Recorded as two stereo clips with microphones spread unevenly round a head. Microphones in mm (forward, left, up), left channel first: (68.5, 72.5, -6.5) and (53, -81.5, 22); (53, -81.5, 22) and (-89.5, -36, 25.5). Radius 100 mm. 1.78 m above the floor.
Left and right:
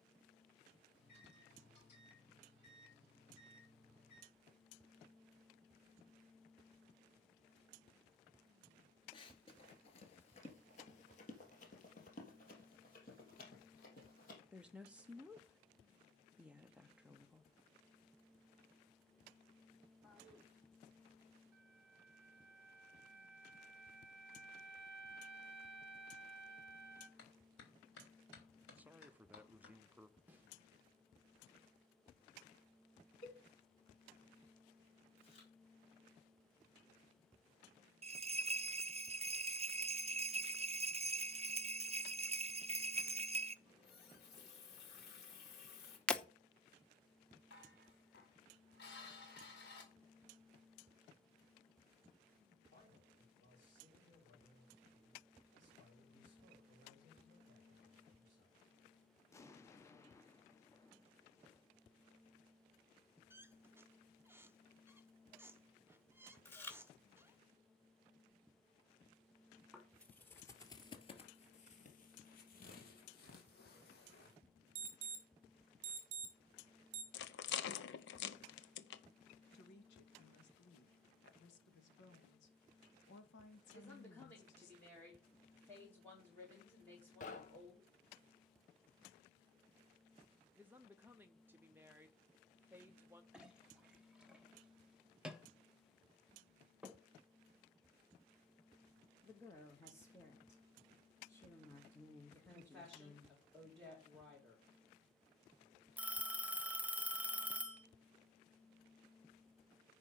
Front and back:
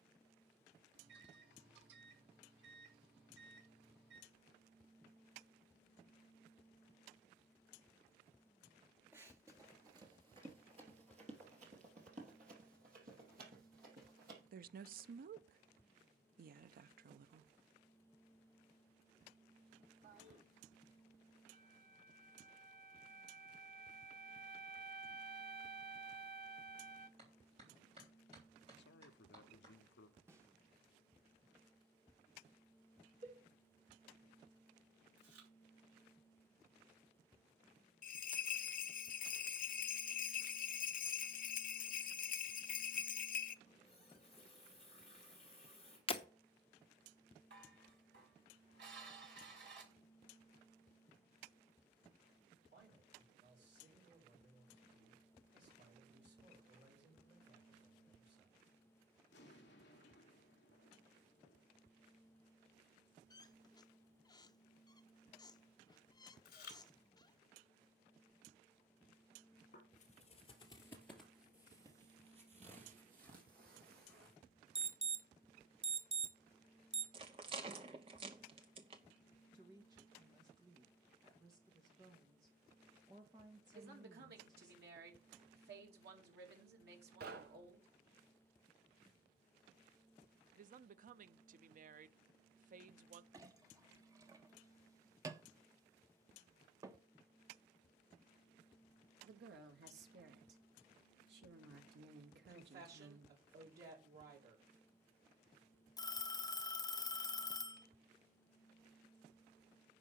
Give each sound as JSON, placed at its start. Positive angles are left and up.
{"t": 0.9, "sound": "a microwave", "azimuth_deg": 145, "distance_m": 4.0}
{"t": 9.1, "sound": "running footsteps", "azimuth_deg": 110, "distance_m": 1.8}
{"t": 14.5, "sound": "a woman speaking", "azimuth_deg": -175, "distance_m": 0.6}
{"t": 20.0, "sound": "a toilet flushing", "azimuth_deg": -175, "distance_m": 1.1}
{"t": 21.5, "sound": "a flute", "azimuth_deg": -175, "distance_m": 1.0}
{"t": 27.2, "sound": "a clap", "azimuth_deg": 100, "distance_m": 3.5}
{"t": 28.8, "sound": "a man speaking", "azimuth_deg": -15, "distance_m": 0.7}
{"t": 30.3, "sound": "a snare drum", "azimuth_deg": -145, "distance_m": 1.0}
{"t": 33.2, "sound": "a cowbell", "azimuth_deg": 125, "distance_m": 1.9}
{"t": 35.2, "sound": "chewing", "azimuth_deg": 150, "distance_m": 4.0}
{"t": 38.0, "sound": "a bell", "azimuth_deg": -50, "distance_m": 0.6}
{"t": 43.6, "sound": "a running tap", "azimuth_deg": 70, "distance_m": 3.5}
{"t": 46.1, "sound": "breaking glass", "azimuth_deg": -10, "distance_m": 0.9}
{"t": 47.5, "sound": "dishes clattering", "azimuth_deg": 130, "distance_m": 4.5}
{"t": 52.7, "sound": "a man speaking", "azimuth_deg": 145, "distance_m": 5.5}
{"t": 59.3, "sound": "an explosion", "azimuth_deg": 10, "distance_m": 1.1}
{"t": 63.3, "sound": "a squeak", "azimuth_deg": -60, "distance_m": 0.7}
{"t": 66.5, "sound": "chewing", "azimuth_deg": 5, "distance_m": 2.5}
{"t": 69.7, "sound": "footsteps", "azimuth_deg": -10, "distance_m": 2.5}
{"t": 74.8, "sound": "an alarm", "azimuth_deg": -155, "distance_m": 2.0}
{"t": 77.1, "sound": "a rattle", "azimuth_deg": 100, "distance_m": 0.8}
{"t": 79.5, "sound": "a woman speaking", "azimuth_deg": 90, "distance_m": 2.0}
{"t": 83.7, "sound": "a woman speaking", "azimuth_deg": 170, "distance_m": 3.0}
{"t": 87.2, "sound": "knocking", "azimuth_deg": 140, "distance_m": 0.9}
{"t": 90.5, "sound": "a woman speaking", "azimuth_deg": -170, "distance_m": 0.6}
{"t": 93.3, "sound": "a clink", "azimuth_deg": -155, "distance_m": 0.8}
{"t": 99.2, "sound": "a woman speaking", "azimuth_deg": 165, "distance_m": 1.2}
{"t": 102.3, "sound": "a woman speaking", "azimuth_deg": 175, "distance_m": 3.0}
{"t": 106.0, "sound": "a phone ringing", "azimuth_deg": -55, "distance_m": 0.7}